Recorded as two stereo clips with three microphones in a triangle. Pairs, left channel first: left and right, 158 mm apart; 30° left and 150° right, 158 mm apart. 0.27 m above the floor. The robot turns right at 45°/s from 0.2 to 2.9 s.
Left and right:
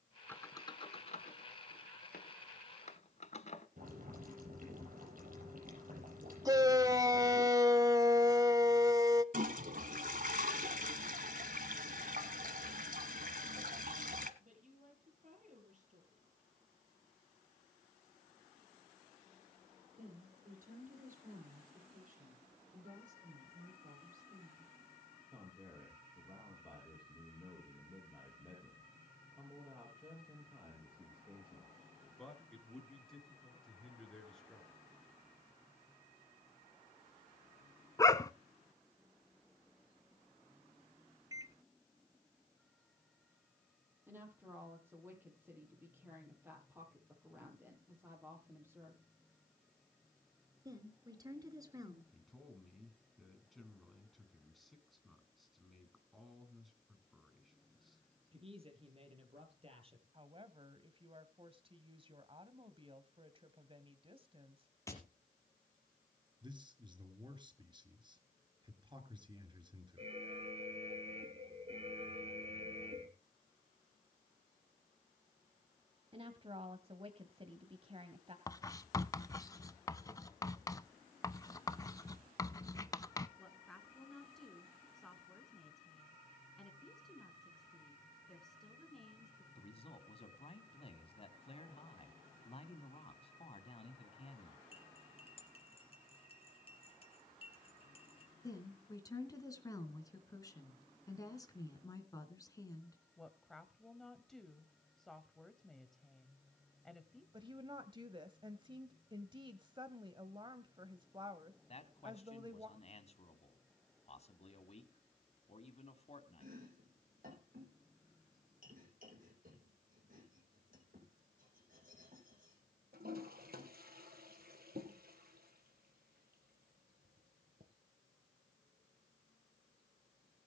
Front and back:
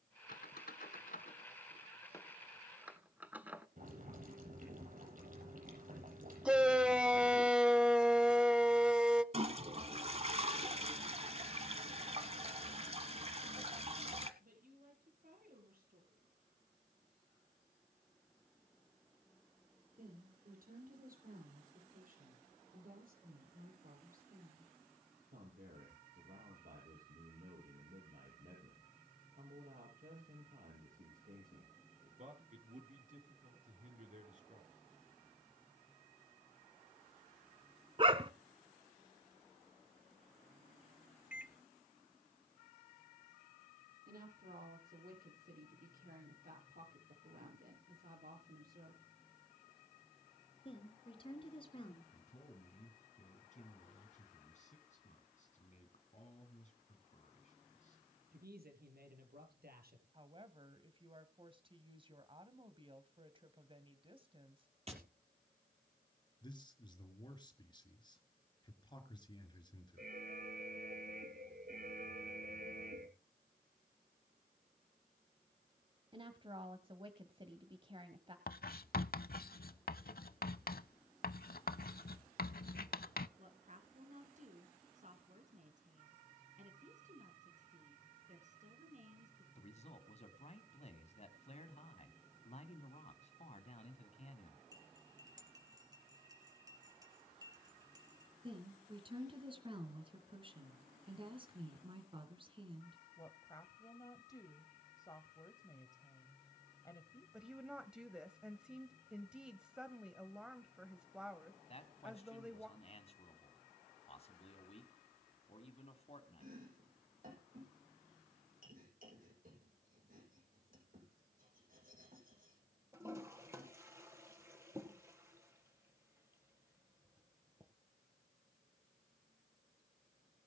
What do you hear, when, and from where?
0.3 s a squeak: 15° left, 1.3 m; by 3.7 s 130° left, 1.3 m
3.8 s boiling: 120° right, 8.5 m
6.5 s a shout: 75° right, 1.0 m
9.3 s a toilet flushing: 105° right, 1.6 m
14.4 s a woman speaking: 130° right, 6.5 m
20.0 s a woman speaking: 125° right, 8.5 m
25.3 s a man speaking: 170° right, 7.5 m
32.2 s a man speaking: 175° left, 4 m
38.0 s a dog barking: 160° left, 0.8 m
41.3 s a microwave: 80° right, 1.0 m
44.1 s a woman speaking: 165° right, 7.5 m
50.6 s a woman speaking: 25° right, 3.5 m
52.1 s a man speaking: straight ahead, 3 m
58.3 s a man speaking: 145° right, 5.5 m
60.1 s a woman speaking: 120° right, 1.8 m
64.9 s tapping: 160° left, 3.5 m
66.4 s a man speaking: 30° right, 3.5 m
70.0 s an alarm: 140° right, 1.9 m
76.1 s a woman speaking: 115° right, 1.4 m
78.5 s writing: 25° left, 0.5 m
83.4 s a woman speaking: straight behind, 3.5 m
89.5 s a man speaking: 55° left, 2.0 m
94.7 s cutlery clinking: 145° left, 3.5 m
98.4 s a woman speaking: 155° left, 3.5 m
103.2 s a woman speaking: 5° left, 1.3 m
107.3 s a woman speaking: 70° right, 1.1 m
111.7 s a man speaking: 60° left, 2 m
116.4 s chopping: 120° right, 6 m
122.9 s a toilet flushing: 75° right, 2.5 m